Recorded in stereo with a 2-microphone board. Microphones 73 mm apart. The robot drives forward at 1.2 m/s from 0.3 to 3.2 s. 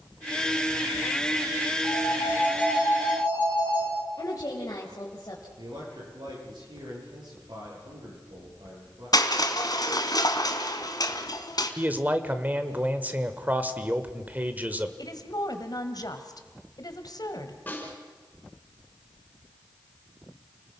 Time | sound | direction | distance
1.8 | a phone ringing | 85° right | 9.5 m
4.2 | a woman speaking | 50° left (ahead or behind) | 3 m
5.6 | a man speaking | 85° right | 10 m
9.1 | crushing | 55° left (ahead or behind) | 1.5 m
11.8 | a man speaking | 20° right (ahead or behind) | 1.4 m
15.0 | a woman speaking | 60° left (ahead or behind) | 2 m
17.7 | a snare drum | 25° left (ahead or behind) | 6.5 m